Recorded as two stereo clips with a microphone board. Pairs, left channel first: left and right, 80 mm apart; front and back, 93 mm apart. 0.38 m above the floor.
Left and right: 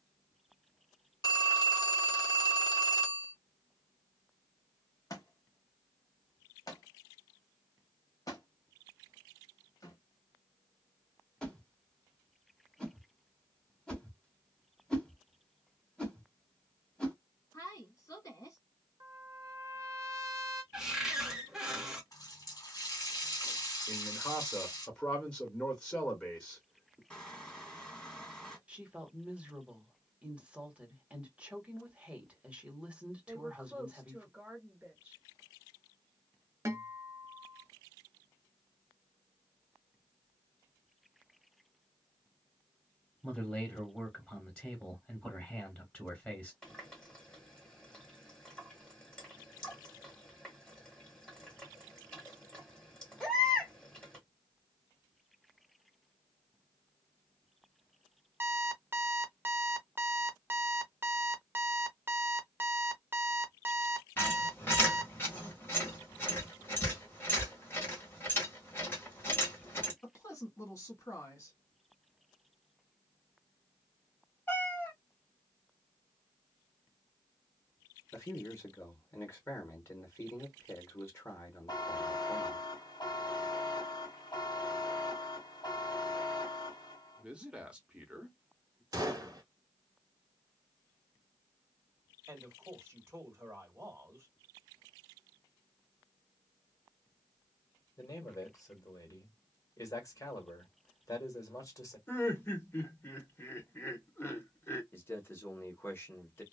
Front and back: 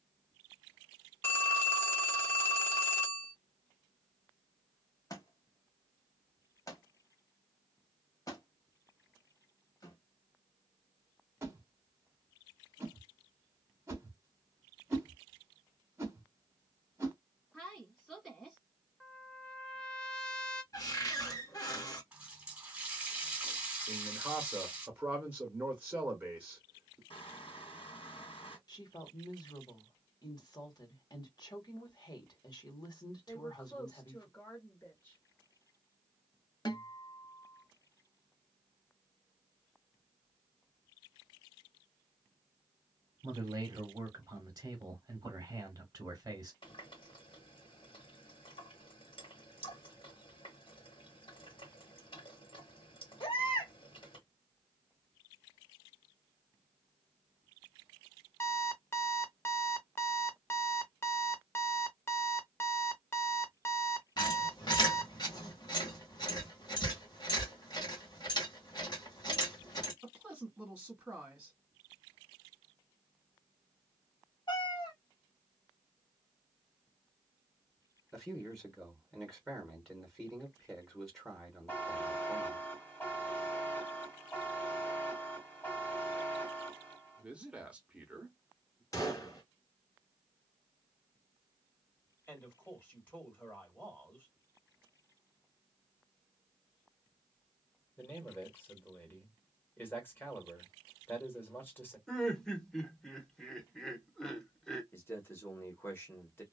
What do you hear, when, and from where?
1.2 s a phone ringing: 65° left, 0.8 m
5.1 s a thud: 50° left, 1.0 m
11.4 s a whoosh: 165° left, 1.2 m
17.5 s a woman speaking: 95° left, 1.6 m
19.0 s a trumpet: 75° right, 0.7 m
20.7 s a cupboard door: 10° right, 1.1 m
22.1 s a running tap: 105° left, 1.0 m
23.9 s a man speaking: 155° left, 1.1 m
27.1 s crushing: 10° left, 1.8 m
28.7 s a woman speaking: 20° right, 1.2 m
33.3 s a woman speaking: 40° right, 1.0 m
36.6 s a guitar: 40° right, 0.7 m
43.2 s a man speaking: 165° left, 1.0 m
46.6 s a running tap: 10° left, 1.6 m
53.2 s a baby crying: 15° left, 1.6 m
58.4 s an alarm clock: 50° right, 0.6 m
64.2 s a squeak: 30° left, 1.3 m
70.0 s a woman speaking: 100° left, 1.4 m
74.5 s a cat meowing: 25° left, 1.1 m
78.1 s a man speaking: 90° left, 1.1 m
81.7 s a buzzer: 70° left, 1.2 m
87.2 s a man speaking: 135° right, 0.8 m
88.9 s a gunshot: 50° right, 1.0 m
92.3 s a man speaking: 60° right, 1.6 m
98.0 s a man speaking: 60° left, 1.4 m
102.1 s laughter: 80° left, 1.0 m
104.9 s a man speaking: 50° left, 1.0 m